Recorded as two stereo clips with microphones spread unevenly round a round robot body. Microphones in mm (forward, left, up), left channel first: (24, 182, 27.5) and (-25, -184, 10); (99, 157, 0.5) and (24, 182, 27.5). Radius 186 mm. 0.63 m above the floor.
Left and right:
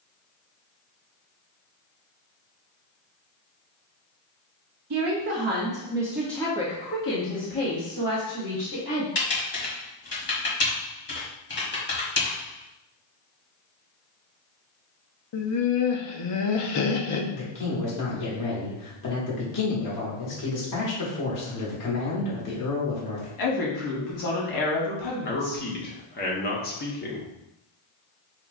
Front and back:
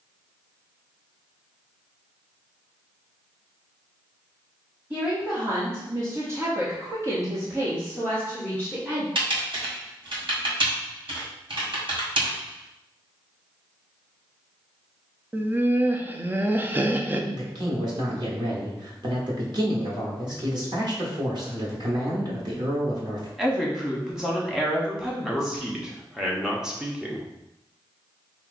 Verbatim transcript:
Hearing the hunt, Mister Tebrick quickened his pace so as to reach the edge. The king was not yet ready, but at the beginning of August he dispatched a force under the command of the Earl of Norfolk. Every prude puts on an air of repugnance. I repeat, I am not speaking.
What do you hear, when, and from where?
4.9 s a woman speaking: 115° right, 1.5 m; by 9.1 s 90° left, 2 m
9.2 s typing on a keyboard: 145° left, 1.8 m
15.3 s laughter: 80° left, 0.7 m
17.3 s a man speaking: 120° left, 1.6 m
23.4 s a woman speaking: 65° left, 1.7 m
25.2 s a man speaking: 50° left, 1.0 m